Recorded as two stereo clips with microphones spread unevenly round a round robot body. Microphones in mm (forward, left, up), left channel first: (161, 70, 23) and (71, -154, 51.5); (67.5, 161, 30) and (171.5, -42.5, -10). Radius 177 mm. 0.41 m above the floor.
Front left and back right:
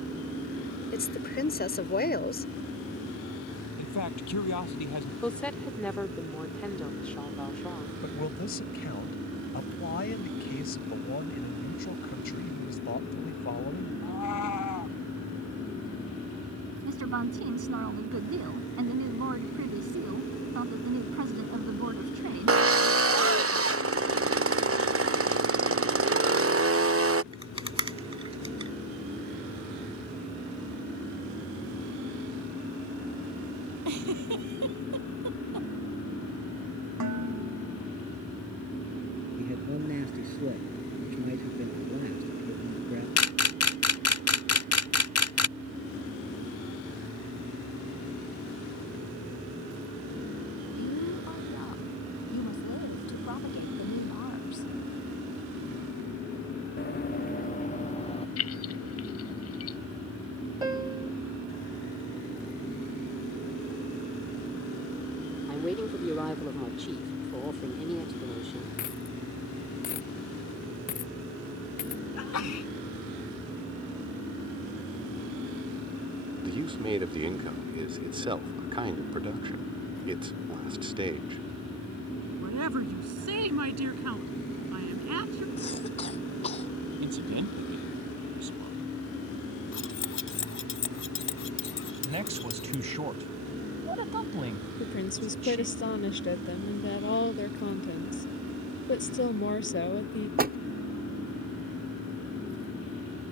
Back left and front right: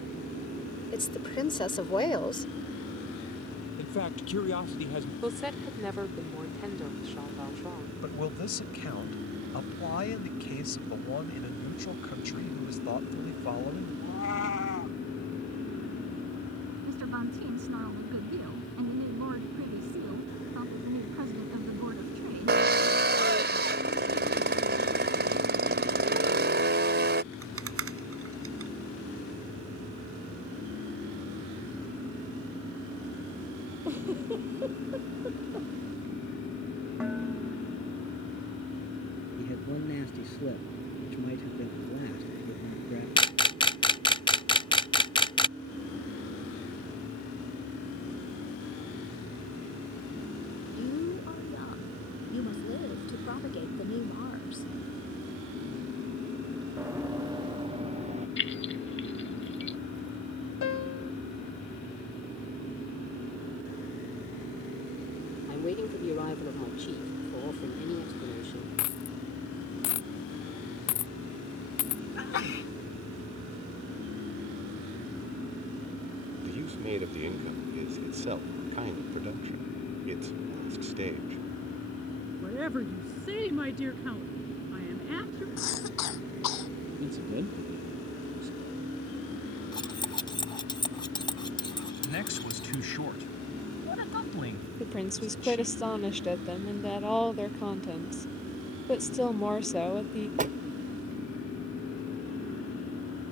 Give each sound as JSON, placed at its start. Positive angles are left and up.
{"t": 0.9, "sound": "a woman speaking", "azimuth_deg": 45}
{"t": 3.8, "sound": "a man speaking", "azimuth_deg": 95}
{"t": 5.2, "sound": "a woman speaking", "azimuth_deg": 0}
{"t": 8.0, "sound": "a man speaking", "azimuth_deg": 115}
{"t": 14.0, "sound": "a cat meowing", "azimuth_deg": 100}
{"t": 16.8, "sound": "a woman speaking", "azimuth_deg": -90}
{"t": 22.5, "sound": "a drill", "azimuth_deg": -90}
{"t": 27.3, "sound": "a rattle", "azimuth_deg": -45}
{"t": 33.9, "sound": "a giggle", "azimuth_deg": -145}
{"t": 37.0, "sound": "dishes clattering", "azimuth_deg": -150}
{"t": 39.4, "sound": "a man speaking", "azimuth_deg": 180}
{"t": 43.2, "sound": "a camera shutter", "azimuth_deg": 45}
{"t": 50.7, "sound": "a woman speaking", "azimuth_deg": 85}
{"t": 56.8, "sound": "running footsteps", "azimuth_deg": 20}
{"t": 58.4, "sound": "keys jangling", "azimuth_deg": 75}
{"t": 60.6, "sound": "a piano", "azimuth_deg": 165}
{"t": 65.5, "sound": "a woman speaking", "azimuth_deg": 145}
{"t": 68.8, "sound": "a dropped coin", "azimuth_deg": 135}
{"t": 72.2, "sound": "a sneeze", "azimuth_deg": 90}
{"t": 76.4, "sound": "a man speaking", "azimuth_deg": -45}
{"t": 82.4, "sound": "a woman speaking", "azimuth_deg": -150}
{"t": 85.6, "sound": "a cough", "azimuth_deg": 140}
{"t": 87.0, "sound": "a man speaking", "azimuth_deg": -130}
{"t": 89.7, "sound": "cutlery clinking", "azimuth_deg": 40}
{"t": 92.0, "sound": "a man speaking", "azimuth_deg": 175}
{"t": 94.8, "sound": "a woman speaking", "azimuth_deg": 30}
{"t": 100.4, "sound": "a door slam", "azimuth_deg": -65}